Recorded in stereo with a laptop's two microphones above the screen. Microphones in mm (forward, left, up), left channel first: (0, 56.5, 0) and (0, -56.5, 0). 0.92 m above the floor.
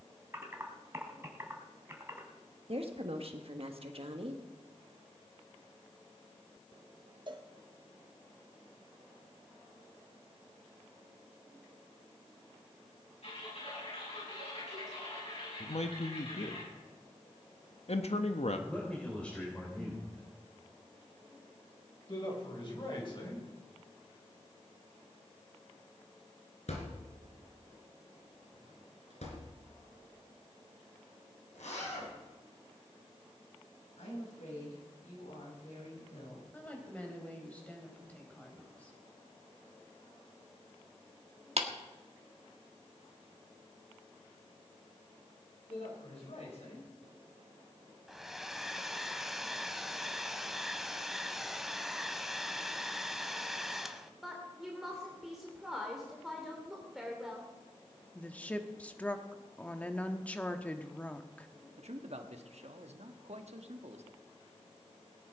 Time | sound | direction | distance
0.3 | typing on a keyboard | 25° right (ahead or behind) | 2.5 m
2.7 | a woman speaking | 60° right (ahead or behind) | 1.3 m
7.3 | a cowbell | 45° right (ahead or behind) | 1.0 m
13.2 | typing on a keyboard | 65° left (ahead or behind) | 7.5 m
15.6 | a man speaking | 65° left (ahead or behind) | 1.2 m
18.7 | a man speaking | 10° left (ahead or behind) | 4 m
22.1 | a man speaking | 45° left (ahead or behind) | 3.5 m
26.7 | a thud | 75° left (ahead or behind) | 3 m
31.5 | a zipper | 90° left | 4.5 m
34.0 | a woman speaking | 80° left | 6.5 m
36.5 | a woman speaking | 10° left (ahead or behind) | 5 m
41.6 | a clap | 70° right (ahead or behind) | 1.6 m
45.7 | a man speaking | 70° left (ahead or behind) | 5.5 m
48.1 | a hair dryer | 5° right (ahead or behind) | 1.0 m
54.2 | a woman speaking | 5° right (ahead or behind) | 2.5 m
58.1 | a woman speaking | 10° left (ahead or behind) | 1.3 m
61.8 | a man speaking | 70° right (ahead or behind) | 1.3 m